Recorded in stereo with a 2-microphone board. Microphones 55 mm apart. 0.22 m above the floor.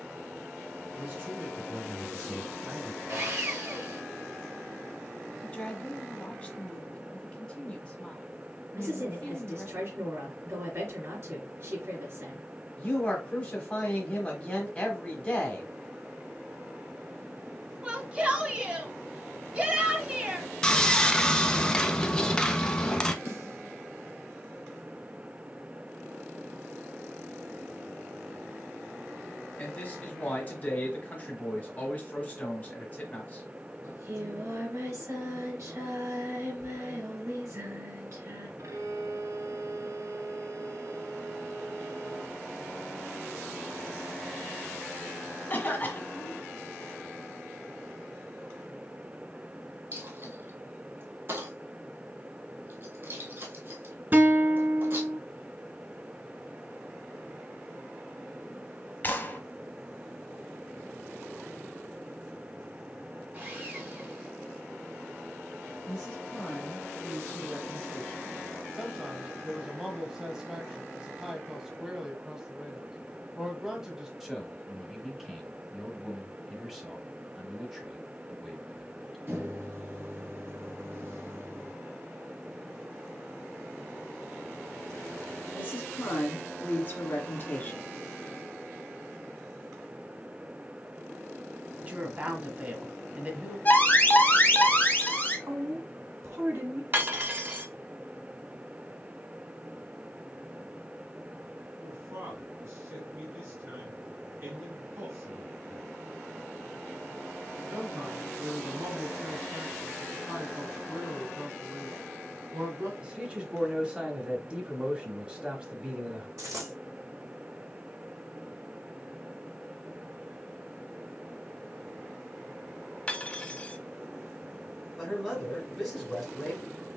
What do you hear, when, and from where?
0.9 s a man speaking: 35° right (ahead or behind), 2.0 m
3.1 s sawing: 65° right (ahead or behind), 3 m
5.4 s a woman speaking: 20° left (ahead or behind), 1.2 m
8.7 s a woman speaking: 55° right (ahead or behind), 3 m
12.8 s a man speaking: 20° left (ahead or behind), 1.0 m
17.8 s a shout: 20° right (ahead or behind), 1.0 m
20.6 s sawing: 15° left (ahead or behind), 0.5 m
23.2 s a snare drum: 65° right (ahead or behind), 1.9 m
29.6 s a man speaking: 30° left (ahead or behind), 1.4 m
33.8 s singing: 70° right (ahead or behind), 2.5 m
38.6 s a violin: 65° right (ahead or behind), 0.9 m
45.5 s a cough: 35° left (ahead or behind), 1.3 m
49.9 s a dropped coin: 50° right (ahead or behind), 1.7 m
54.1 s a guitar: 35° right (ahead or behind), 0.5 m
59.0 s a clap: 35° left (ahead or behind), 1.0 m
63.3 s sawing: 35° right (ahead or behind), 1.8 m
65.9 s a woman speaking: 15° left (ahead or behind), 1.0 m
68.8 s a man speaking: 10° right (ahead or behind), 1.2 m
74.2 s a man speaking: 5° right (ahead or behind), 1.1 m
79.3 s a microwave: 40° right (ahead or behind), 1.7 m
85.5 s a woman speaking: 35° left (ahead or behind), 1.8 m
91.8 s a woman speaking: 30° right (ahead or behind), 1.1 m
93.7 s an alarm: 35° left (ahead or behind), 0.9 m
95.5 s a woman speaking: 55° right (ahead or behind), 2 m
96.9 s cutlery clinking: 40° right (ahead or behind), 0.7 m
101.8 s a man speaking: 45° right (ahead or behind), 1.8 m
107.7 s a man speaking: 60° right (ahead or behind), 2 m
113.0 s a man speaking: 20° right (ahead or behind), 1.1 m
116.4 s a dropped coin: 85° right, 2.5 m
123.1 s cutlery clinking: 25° left (ahead or behind), 0.6 m
125.0 s a man speaking: 5° left (ahead or behind), 1.6 m